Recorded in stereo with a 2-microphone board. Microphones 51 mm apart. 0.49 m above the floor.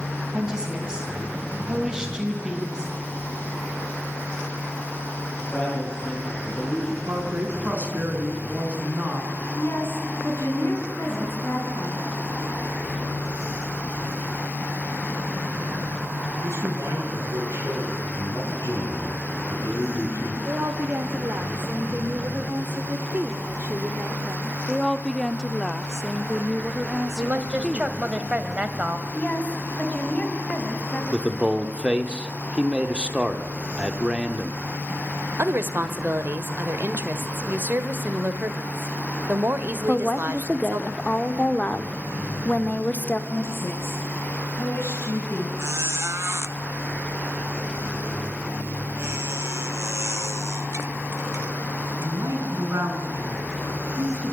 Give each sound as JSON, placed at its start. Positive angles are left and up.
{"t": 0.3, "sound": "a woman speaking", "side_deg": -15, "distance_m": 4.5}
{"t": 5.4, "sound": "a man speaking", "side_deg": 10, "distance_m": 9.0}
{"t": 7.1, "sound": "a woman speaking", "side_deg": -35, "distance_m": 4.5}
{"t": 9.6, "sound": "a woman speaking", "side_deg": 55, "distance_m": 4.5}
{"t": 16.4, "sound": "a man speaking", "side_deg": -50, "distance_m": 7.5}
{"t": 18.1, "sound": "a man speaking", "side_deg": 80, "distance_m": 6.5}
{"t": 20.4, "sound": "a woman speaking", "side_deg": -45, "distance_m": 1.3}
{"t": 24.7, "sound": "a woman speaking", "side_deg": 10, "distance_m": 0.7}
{"t": 27.2, "sound": "a woman speaking", "side_deg": -25, "distance_m": 2.0}
{"t": 29.1, "sound": "a woman speaking", "side_deg": 30, "distance_m": 3.0}
{"t": 31.1, "sound": "a man speaking", "side_deg": -20, "distance_m": 1.5}
{"t": 35.4, "sound": "a woman speaking", "side_deg": -45, "distance_m": 1.4}
{"t": 39.9, "sound": "a woman speaking", "side_deg": 35, "distance_m": 1.1}
{"t": 43.3, "sound": "a woman speaking", "side_deg": 50, "distance_m": 5.0}
{"t": 45.6, "sound": "a squeak", "side_deg": -60, "distance_m": 0.8}
{"t": 52.0, "sound": "a man speaking", "side_deg": -70, "distance_m": 6.0}